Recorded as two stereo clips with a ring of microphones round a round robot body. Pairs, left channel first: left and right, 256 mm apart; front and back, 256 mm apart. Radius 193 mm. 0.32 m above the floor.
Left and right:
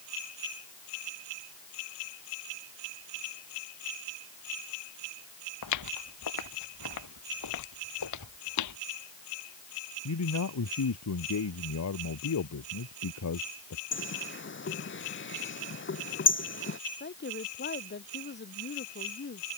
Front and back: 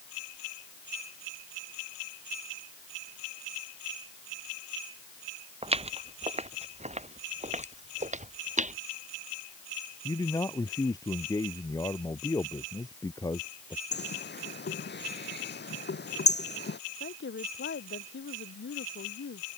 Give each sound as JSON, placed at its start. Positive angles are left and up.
{"t": 5.6, "sound": "footsteps", "azimuth_deg": 110}
{"t": 10.1, "sound": "a man speaking", "azimuth_deg": 75}
{"t": 13.9, "sound": "a bird", "azimuth_deg": 50}
{"t": 17.0, "sound": "a woman speaking", "azimuth_deg": 45}